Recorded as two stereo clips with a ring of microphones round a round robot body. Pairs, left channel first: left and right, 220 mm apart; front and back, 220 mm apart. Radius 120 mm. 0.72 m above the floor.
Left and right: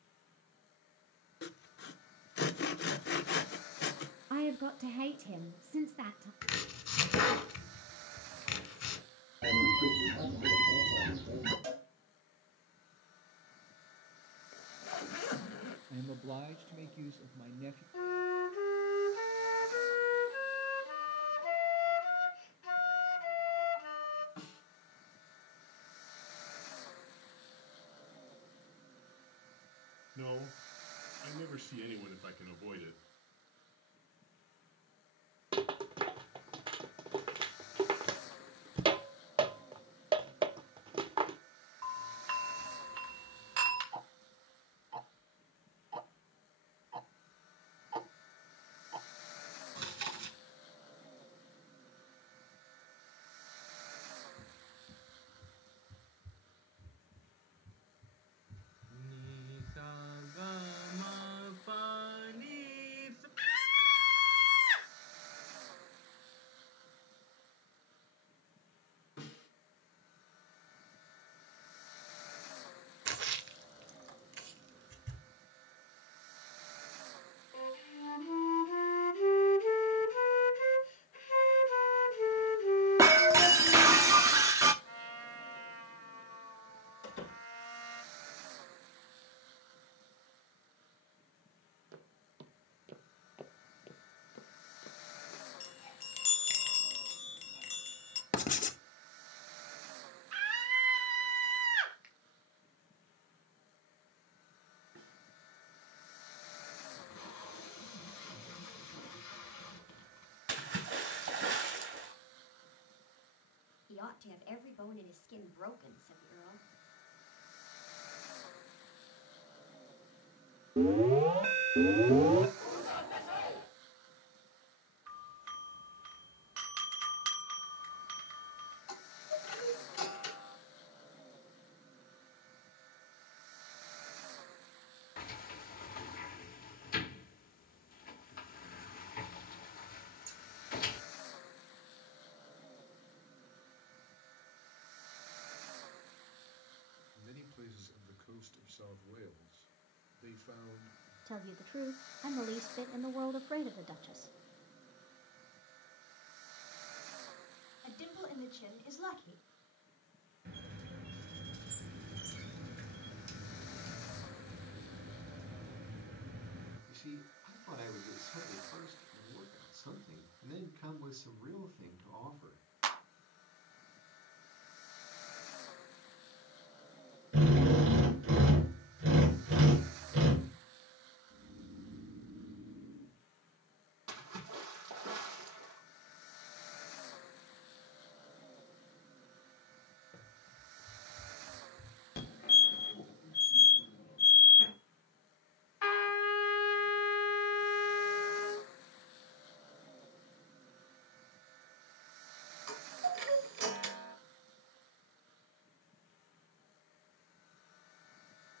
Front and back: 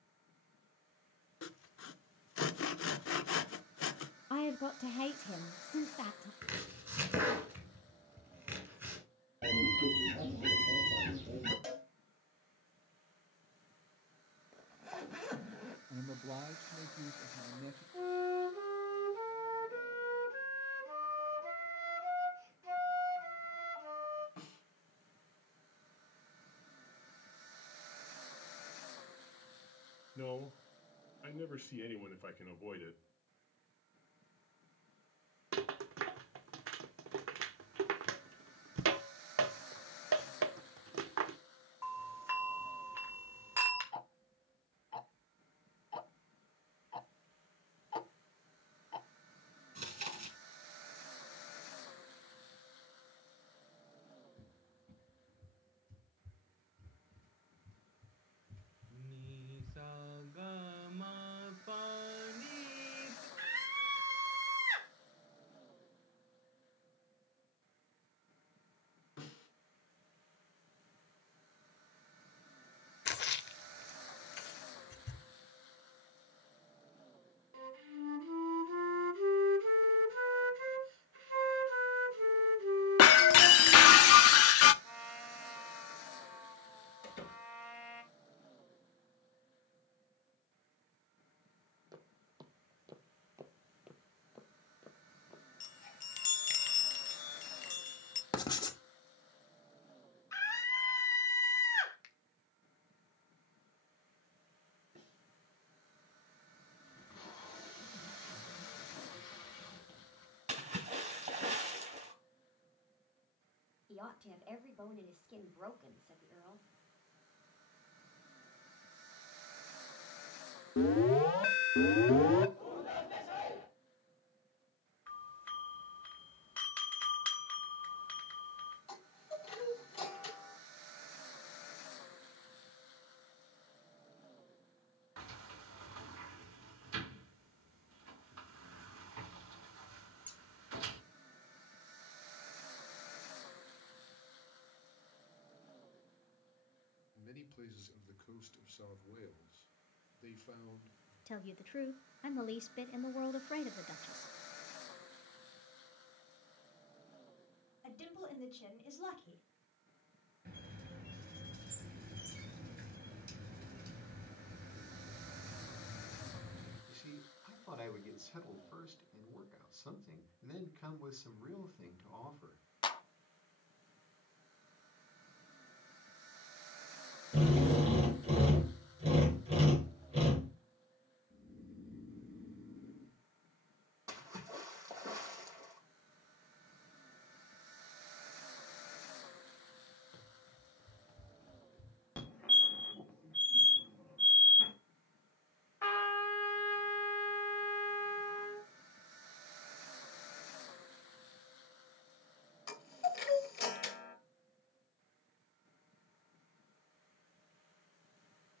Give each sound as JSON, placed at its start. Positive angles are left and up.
{"t": 1.4, "sound": "sawing", "azimuth_deg": 40, "distance_m": 0.5}
{"t": 4.3, "sound": "a woman speaking", "azimuth_deg": -55, "distance_m": 0.6}
{"t": 6.4, "sound": "chopping", "azimuth_deg": 100, "distance_m": 1.6}
{"t": 9.4, "sound": "a scream", "azimuth_deg": -125, "distance_m": 4.0}
{"t": 11.6, "sound": "a cowbell", "azimuth_deg": -95, "distance_m": 4.5}
{"t": 14.5, "sound": "a zipper", "azimuth_deg": 90, "distance_m": 0.9}
{"t": 15.9, "sound": "a man speaking", "azimuth_deg": -125, "distance_m": 0.7}
{"t": 17.9, "sound": "a flute", "azimuth_deg": 100, "distance_m": 1.7}
{"t": 24.4, "sound": "a snare drum", "azimuth_deg": 55, "distance_m": 4.0}
{"t": 30.1, "sound": "a man speaking", "azimuth_deg": -80, "distance_m": 2.5}
{"t": 35.5, "sound": "a rattle", "azimuth_deg": -160, "distance_m": 0.6}
{"t": 41.8, "sound": "a doorbell", "azimuth_deg": -105, "distance_m": 3.5}
{"t": 43.9, "sound": "ticking", "azimuth_deg": -45, "distance_m": 0.6}
{"t": 49.8, "sound": "chewing", "azimuth_deg": -125, "distance_m": 5.0}
{"t": 54.4, "sound": "a cupboard door", "azimuth_deg": -130, "distance_m": 3.5}
{"t": 58.9, "sound": "singing", "azimuth_deg": -130, "distance_m": 0.8}
{"t": 63.4, "sound": "a scream", "azimuth_deg": 100, "distance_m": 1.5}
{"t": 69.2, "sound": "a snare drum", "azimuth_deg": 40, "distance_m": 2.0}
{"t": 73.0, "sound": "a splash", "azimuth_deg": -40, "distance_m": 1.1}
{"t": 77.5, "sound": "a flute", "azimuth_deg": 140, "distance_m": 1.0}
{"t": 83.0, "sound": "breaking glass", "azimuth_deg": -15, "distance_m": 0.7}
{"t": 84.8, "sound": "a trumpet", "azimuth_deg": -100, "distance_m": 6.0}
{"t": 87.0, "sound": "a door slam", "azimuth_deg": 50, "distance_m": 5.0}
{"t": 91.9, "sound": "footsteps", "azimuth_deg": -110, "distance_m": 1.5}
{"t": 95.6, "sound": "a chime", "azimuth_deg": 40, "distance_m": 0.6}
{"t": 98.3, "sound": "writing", "azimuth_deg": 60, "distance_m": 1.2}
{"t": 100.3, "sound": "a scream", "azimuth_deg": -75, "distance_m": 2.5}
{"t": 102.0, "sound": "a finger snap", "azimuth_deg": -5, "distance_m": 1.7}
{"t": 105.0, "sound": "a snare drum", "azimuth_deg": -120, "distance_m": 5.5}
{"t": 106.9, "sound": "tape being pulled", "azimuth_deg": 75, "distance_m": 4.5}
{"t": 110.5, "sound": "a splash", "azimuth_deg": -125, "distance_m": 4.0}
{"t": 113.9, "sound": "a woman speaking", "azimuth_deg": 95, "distance_m": 2.0}
{"t": 120.8, "sound": "an alarm", "azimuth_deg": -25, "distance_m": 1.5}
{"t": 122.6, "sound": "a shout", "azimuth_deg": 65, "distance_m": 3.5}
{"t": 125.1, "sound": "a doorbell", "azimuth_deg": -85, "distance_m": 3.5}
{"t": 128.9, "sound": "a chime", "azimuth_deg": 65, "distance_m": 5.0}
{"t": 135.2, "sound": "a sliding door", "azimuth_deg": 140, "distance_m": 0.8}
{"t": 140.3, "sound": "scissors", "azimuth_deg": -85, "distance_m": 3.5}
{"t": 147.2, "sound": "a man speaking", "azimuth_deg": -50, "distance_m": 2.5}
{"t": 151.3, "sound": "a woman speaking", "azimuth_deg": -30, "distance_m": 1.0}
{"t": 157.8, "sound": "a woman speaking", "azimuth_deg": 65, "distance_m": 4.0}
{"t": 160.4, "sound": "a squeak", "azimuth_deg": -130, "distance_m": 3.5}
{"t": 166.9, "sound": "a man speaking", "azimuth_deg": -95, "distance_m": 5.5}
{"t": 172.8, "sound": "a clap", "azimuth_deg": -70, "distance_m": 0.9}
{"t": 177.3, "sound": "a drill", "azimuth_deg": -120, "distance_m": 4.0}
{"t": 181.3, "sound": "snoring", "azimuth_deg": -95, "distance_m": 5.5}
{"t": 184.1, "sound": "a splash", "azimuth_deg": -105, "distance_m": 5.0}
{"t": 190.1, "sound": "running footsteps", "azimuth_deg": 25, "distance_m": 3.0}
{"t": 192.2, "sound": "a fire alarm", "azimuth_deg": 80, "distance_m": 2.0}
{"t": 195.8, "sound": "a trumpet", "azimuth_deg": 80, "distance_m": 3.0}
{"t": 202.7, "sound": "a chime", "azimuth_deg": -45, "distance_m": 2.5}